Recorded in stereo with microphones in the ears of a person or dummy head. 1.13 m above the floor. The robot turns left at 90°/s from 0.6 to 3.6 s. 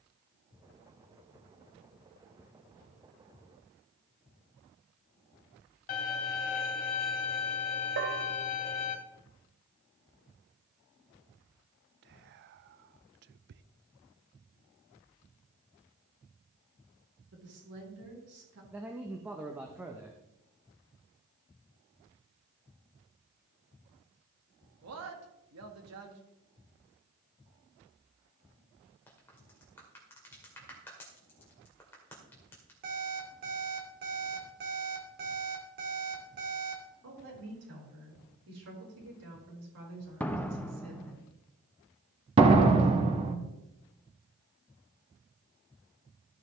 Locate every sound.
5.9 s a violin: 40° left (ahead or behind), 1.7 m
8.0 s a bell: 55° right (ahead or behind), 1.8 m
12.0 s whispering: 55° right (ahead or behind), 0.5 m
17.3 s a woman speaking: 65° right (ahead or behind), 3.5 m
18.7 s a man speaking: 10° right (ahead or behind), 0.8 m
24.8 s a man speaking: 80° right, 1.8 m
29.1 s a crack: 10° left (ahead or behind), 2 m
32.8 s an alarm clock: 45° right (ahead or behind), 2 m
37.0 s a woman speaking: 75° right (ahead or behind), 5 m
40.2 s a door slam: 5° left (ahead or behind), 0.7 m
42.4 s a door slam: 30° right (ahead or behind), 1.2 m